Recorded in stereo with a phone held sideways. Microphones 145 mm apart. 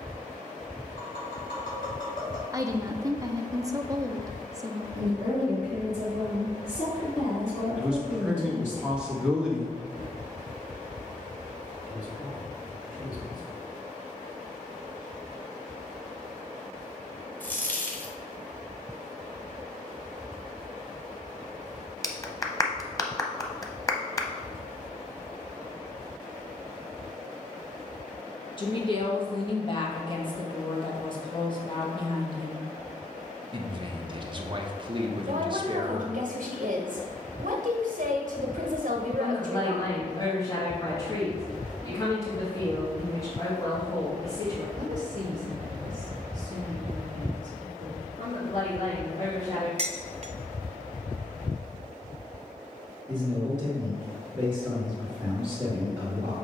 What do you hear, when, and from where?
1.0 s tapping: 70° left (ahead or behind), 2.5 m
2.5 s a woman speaking: 25° right (ahead or behind), 0.6 m
5.0 s a woman speaking: 60° left (ahead or behind), 2.0 m
7.8 s a man speaking: 5° right (ahead or behind), 1.6 m
11.9 s a man speaking: 70° left (ahead or behind), 3 m
17.4 s a dropped coin: 10° left (ahead or behind), 1.0 m
22.0 s a clap: 20° left (ahead or behind), 0.7 m
28.6 s a woman speaking: 35° left (ahead or behind), 1.3 m
33.5 s a man speaking: 35° right (ahead or behind), 0.8 m
35.3 s a woman speaking: 65° right (ahead or behind), 1.5 m
39.2 s a woman speaking: 20° left (ahead or behind), 1.5 m
44.8 s a woman speaking: 60° right (ahead or behind), 1.2 m
48.2 s a woman speaking: 55° left (ahead or behind), 2.5 m
49.8 s dishes clattering: 50° right (ahead or behind), 0.6 m
53.1 s a man speaking: 15° right (ahead or behind), 1.9 m